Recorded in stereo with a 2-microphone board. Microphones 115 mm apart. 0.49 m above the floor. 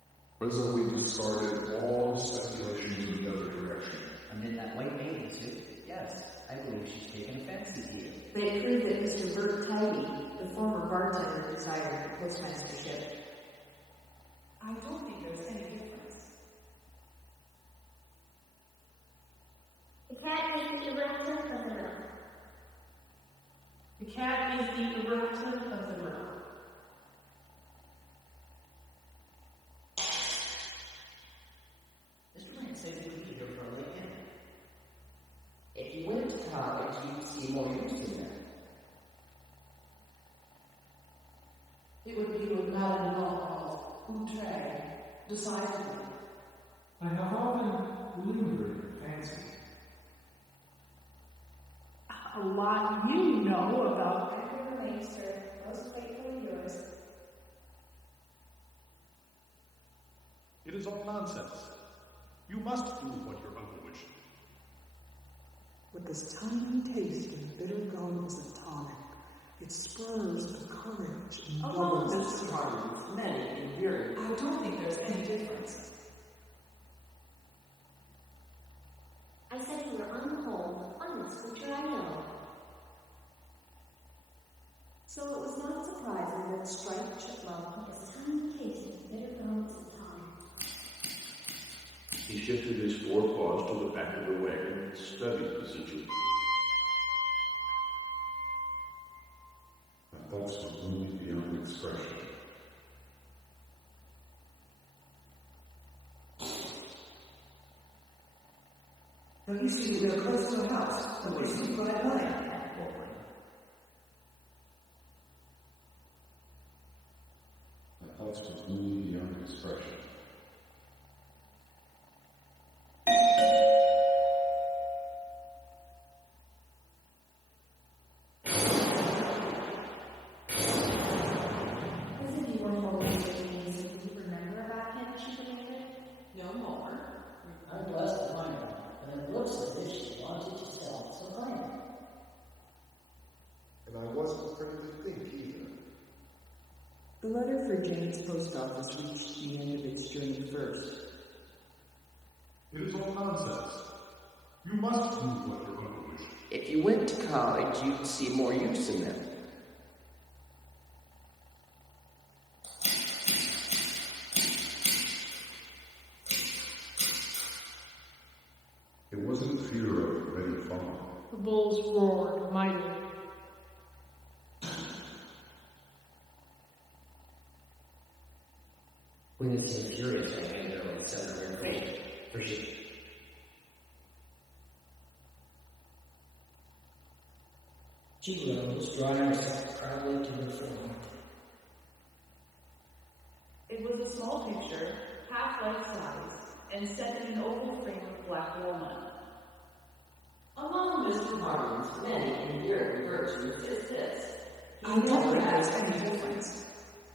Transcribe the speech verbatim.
Presently discarded all speculations in the other direction. And then that white maid answered, yes, I believe she's taken a fancy to you. They proved that Mister Bert Tidy, the former bartender, desired the postmastership. I don't think there's any difference. The cat is the eruption of the mouth. The cat is the eruption of the mouth. If you went to college, you'd see more use in that. It would be with Madame Law, outre, decisively. I have often lingered fancy. A lot you know about Edward remains, sir, most faithfully yours. It is all nonsense. You must do what your uncle wished. With this tiny taste of bitter gum as a tonic, it spurs the courage and among Mister Harmon's many and weary. I don't think there's any difference. I said you were on the whole honest, which I know. So it was not surprising that Striped Chipmunk with a tiny taste of bitter gum as a tonic. He shifted his forepaws to the back of the wagon and studied the situation. My thoughts were moving beyond expression. Have you seen we are close to a house? The way you put that line. My thoughts were moving beyond expression. The letter for Jane's post office reached the end of its journey first. It is all nonsense. You must do what your uncle wished. If you went to college, you'd see more use in them. It wasn't fear of a ready farm. The bulls roared mightily. When it's so furious, I can go and set her in faith. For she. She rose, drawing herself proudly to the floor. It was a small picture, half life size, and set in an oval frame of black walnut. Among Mister Harmon's many enduring versions is this. I never asked any difference.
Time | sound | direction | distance
0.4 | a man speaking | 15° left (ahead or behind) | 0.7 m
4.3 | a man speaking | 10° left (ahead or behind) | 2 m
8.3 | a woman speaking | 25° left (ahead or behind) | 1.5 m
14.6 | a woman speaking | 20° left (ahead or behind) | 2 m
20.1 | a woman speaking | 15° left (ahead or behind) | 1.8 m
24.0 | a woman speaking | 5° left (ahead or behind) | 2.5 m
30.0 | a dropped coin | 50° left (ahead or behind) | 2.5 m
32.3 | a man speaking | 35° left (ahead or behind) | 2 m
35.8 | a woman speaking | 30° right (ahead or behind) | 1.4 m
42.0 | a woman speaking | 45° left (ahead or behind) | 1.9 m
47.0 | a man speaking | 70° left (ahead or behind) | 2.5 m
52.1 | a woman speaking | 20° left (ahead or behind) | 0.7 m
54.3 | a woman speaking | 30° right (ahead or behind) | 1.7 m
60.6 | a man speaking | 5° right (ahead or behind) | 0.7 m
65.9 | a woman speaking | 30° right (ahead or behind) | 0.7 m
71.6 | a woman speaking | 20° left (ahead or behind) | 1.0 m
74.2 | a woman speaking | centre (ahead or behind) | 1.8 m
79.5 | a woman speaking | 10° right (ahead or behind) | 1.5 m
85.1 | a woman speaking | 5° right (ahead or behind) | 1.2 m
87.8 | a woman speaking | 60° left (ahead or behind) | 1.8 m
90.4 | scissors | 20° right (ahead or behind) | 1.1 m
92.3 | a man speaking | 5° right (ahead or behind) | 1.2 m
96.1 | a trumpet | 35° left (ahead or behind) | 0.7 m
100.1 | a man speaking | 20° left (ahead or behind) | 1.9 m
106.4 | breathing | 55° right (ahead or behind) | 0.9 m
109.5 | a man speaking | 25° left (ahead or behind) | 1.7 m
111.2 | a man speaking | 25° left (ahead or behind) | 0.9 m
118.0 | a man speaking | 50° left (ahead or behind) | 2 m
123.1 | a doorbell | 10° right (ahead or behind) | 1.5 m
128.4 | an explosion | 15° right (ahead or behind) | 2.5 m
132.2 | a woman speaking | 40° left (ahead or behind) | 1.4 m
133.9 | a woman speaking | 35° left (ahead or behind) | 0.8 m
136.3 | a woman speaking | 55° left (ahead or behind) | 1.2 m
137.7 | a man speaking | 55° left (ahead or behind) | 2 m
143.9 | a man speaking | 30° right (ahead or behind) | 1.1 m
147.2 | a woman speaking | 20° left (ahead or behind) | 0.8 m
152.7 | a man speaking | 40° right (ahead or behind) | 1.2 m
156.5 | a woman speaking | 5° right (ahead or behind) | 0.8 m
162.6 | scissors | 75° left (ahead or behind) | 1.5 m
169.1 | a man speaking | 10° left (ahead or behind) | 1.8 m
171.3 | a woman speaking | 10° left (ahead or behind) | 0.7 m
174.6 | an explosion | 55° left (ahead or behind) | 2 m
179.4 | a man speaking | 15° right (ahead or behind) | 1.3 m
181.5 | whispering | 20° right (ahead or behind) | 0.8 m
188.2 | a man speaking | 55° left (ahead or behind) | 1.7 m
193.7 | a woman speaking | 20° right (ahead or behind) | 1.5 m
200.6 | a woman speaking | 60° left (ahead or behind) | 2.5 m
204.8 | a woman speaking | 25° right (ahead or behind) | 1.0 m